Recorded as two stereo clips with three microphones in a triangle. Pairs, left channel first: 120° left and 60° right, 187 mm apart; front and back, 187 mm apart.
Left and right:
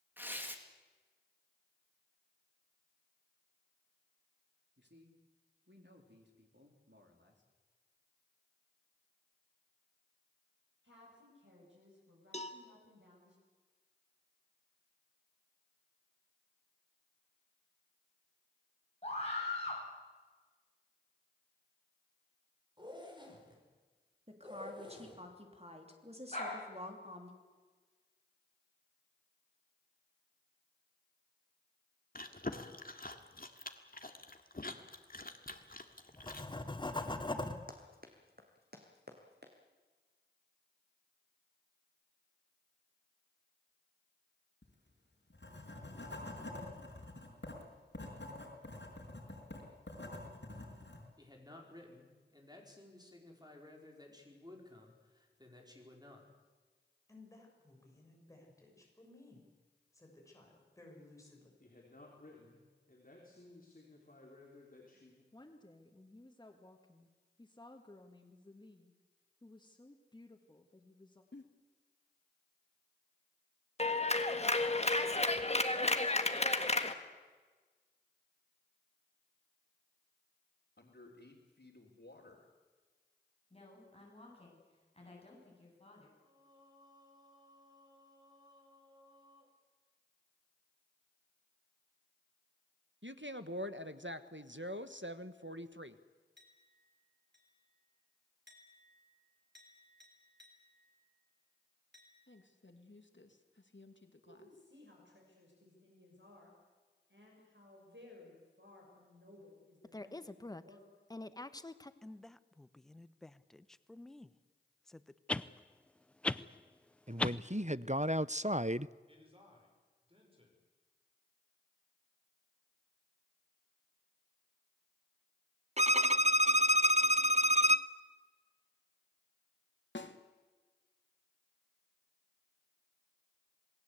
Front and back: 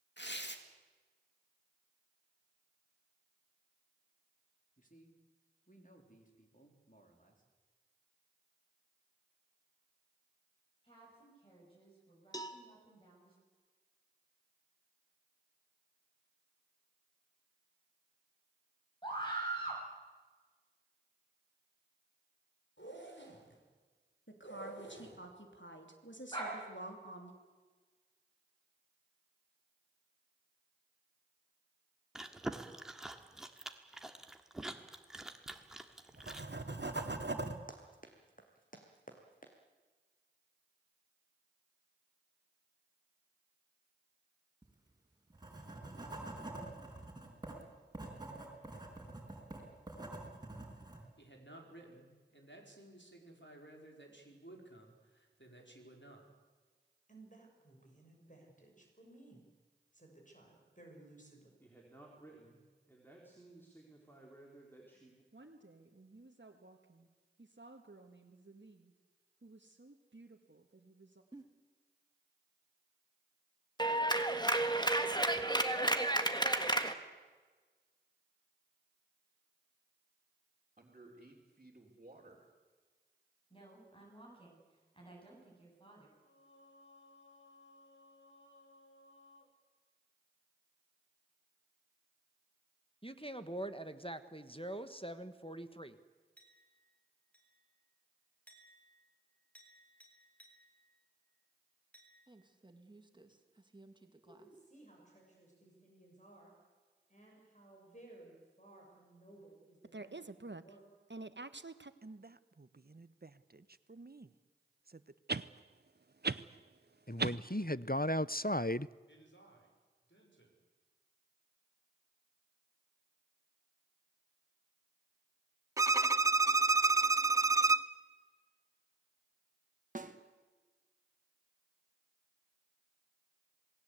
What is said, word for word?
You see, we know these people, more or less. Cabs and carriages were rushing up and down the street. The car which he occupied was a sort of long omnibus. He had not written, and that seemed to signify rather that she would come than that she would not. "And that will be an advantage for me," said the child very lucidly. He had not written, and that seemed to signify rather that she... One day, when he was out walking, he saw a girl named Zélie, who was so beautiful that he resolved... Under eight feet of water. No, I'm walking, and I don't think your father... You came aboard at exactly zero seven forty-three. Thanks, said Eustace as he emptied the glass. You see how treacherous these Indians are, and how very far from noble is... But there is a brook, and it actually cut... "And that will be an advantage for me," said the... And when he had gone outside... It is I, Denton.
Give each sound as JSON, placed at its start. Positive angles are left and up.
{"t": 0.2, "sound": "tearing paper", "azimuth_deg": 20, "distance_m": 2.0}
{"t": 4.8, "sound": "a man speaking", "azimuth_deg": -45, "distance_m": 4.0}
{"t": 10.8, "sound": "a woman speaking", "azimuth_deg": -60, "distance_m": 6.5}
{"t": 12.3, "sound": "a cowbell", "azimuth_deg": 70, "distance_m": 1.7}
{"t": 19.0, "sound": "a scream", "azimuth_deg": 65, "distance_m": 9.5}
{"t": 22.8, "sound": "a zipper", "azimuth_deg": 5, "distance_m": 5.0}
{"t": 24.3, "sound": "a woman speaking", "azimuth_deg": -5, "distance_m": 3.0}
{"t": 26.3, "sound": "a dog barking", "azimuth_deg": 65, "distance_m": 6.5}
{"t": 32.1, "sound": "chewing", "azimuth_deg": 95, "distance_m": 1.7}
{"t": 35.5, "sound": "writing", "azimuth_deg": -175, "distance_m": 2.0}
{"t": 37.7, "sound": "running footsteps", "azimuth_deg": -35, "distance_m": 3.0}
{"t": 44.6, "sound": "writing", "azimuth_deg": 110, "distance_m": 5.0}
{"t": 51.2, "sound": "a man speaking", "azimuth_deg": 10, "distance_m": 5.0}
{"t": 57.1, "sound": "a woman speaking", "azimuth_deg": 45, "distance_m": 6.5}
{"t": 61.6, "sound": "a man speaking", "azimuth_deg": 80, "distance_m": 4.0}
{"t": 65.3, "sound": "a woman speaking", "azimuth_deg": -170, "distance_m": 1.8}
{"t": 71.3, "sound": "a giggle", "azimuth_deg": 110, "distance_m": 1.9}
{"t": 73.8, "sound": "a clap", "azimuth_deg": 70, "distance_m": 1.6}
{"t": 80.8, "sound": "a man speaking", "azimuth_deg": 130, "distance_m": 3.5}
{"t": 83.5, "sound": "a woman speaking", "azimuth_deg": 65, "distance_m": 9.0}
{"t": 86.2, "sound": "singing", "azimuth_deg": 5, "distance_m": 4.0}
{"t": 93.0, "sound": "a woman speaking", "azimuth_deg": -60, "distance_m": 1.3}
{"t": 96.4, "sound": "a clink", "azimuth_deg": -85, "distance_m": 4.0}
{"t": 102.3, "sound": "a woman speaking", "azimuth_deg": 115, "distance_m": 2.0}
{"t": 104.3, "sound": "a woman speaking", "azimuth_deg": -50, "distance_m": 6.0}
{"t": 109.8, "sound": "a woman speaking", "azimuth_deg": -170, "distance_m": 1.3}
{"t": 112.0, "sound": "a woman speaking", "azimuth_deg": -150, "distance_m": 0.9}
{"t": 115.3, "sound": "a whoosh", "azimuth_deg": -155, "distance_m": 0.7}
{"t": 117.1, "sound": "a man speaking", "azimuth_deg": -20, "distance_m": 0.5}
{"t": 119.1, "sound": "a man speaking", "azimuth_deg": 0, "distance_m": 6.0}
{"t": 125.8, "sound": "a violin", "azimuth_deg": -110, "distance_m": 0.5}
{"t": 129.9, "sound": "a snare drum", "azimuth_deg": 135, "distance_m": 1.5}